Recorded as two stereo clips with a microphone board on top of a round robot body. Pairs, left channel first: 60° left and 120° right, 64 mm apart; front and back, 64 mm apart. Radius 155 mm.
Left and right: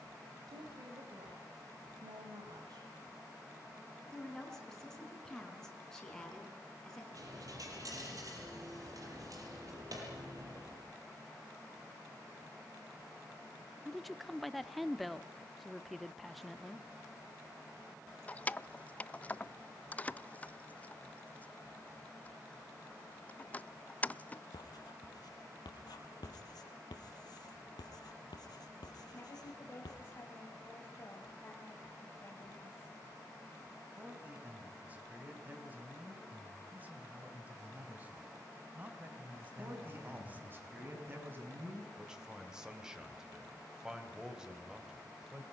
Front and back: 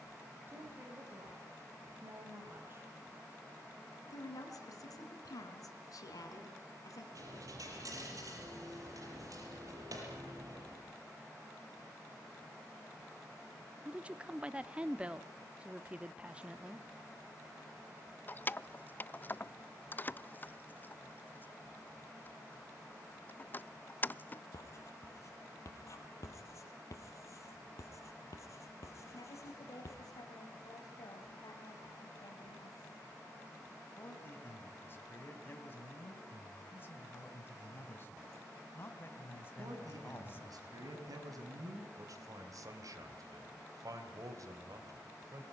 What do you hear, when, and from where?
0.5 s a woman speaking: 125° right, 3.5 m
4.1 s a woman speaking: 20° right, 4.5 m
7.2 s a dropped coin: 150° right, 6 m
13.8 s a woman speaking: 150° left, 1.1 m
18.3 s keys jangling: 20° left, 0.5 m
24.5 s writing: 45° left, 2.5 m
29.1 s a woman speaking: straight ahead, 3 m
34.0 s a man speaking: 55° right, 3.5 m
39.6 s a man speaking: 175° right, 5.5 m
42.0 s a man speaking: 160° left, 3 m